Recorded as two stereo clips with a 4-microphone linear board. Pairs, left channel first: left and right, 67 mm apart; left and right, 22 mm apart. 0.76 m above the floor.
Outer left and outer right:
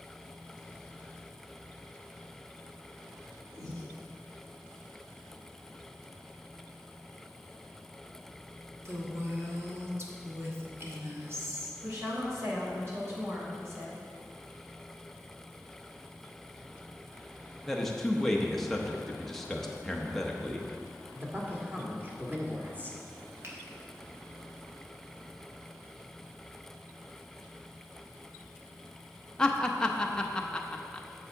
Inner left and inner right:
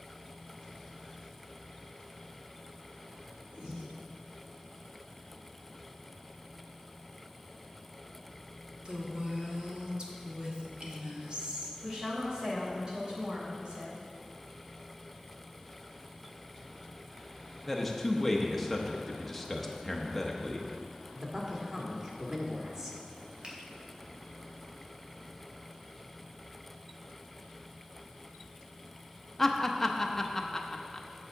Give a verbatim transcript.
The world within us. We shall not sail until tomorrow, he said. That is too weighty a subject to be discussed parenthetically. The bucket hung at the windlass.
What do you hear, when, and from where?
3.5 s breathing: 60° right (ahead or behind), 3.5 m
8.8 s a woman speaking: 40° right (ahead or behind), 1.7 m
11.8 s a woman speaking: 40° right (ahead or behind), 3.5 m
17.7 s a man speaking: 5° left (ahead or behind), 0.9 m
21.1 s a man speaking: 30° right (ahead or behind), 1.8 m
23.4 s a finger snap: 40° right (ahead or behind), 1.7 m
29.4 s laughter: 15° left (ahead or behind), 0.7 m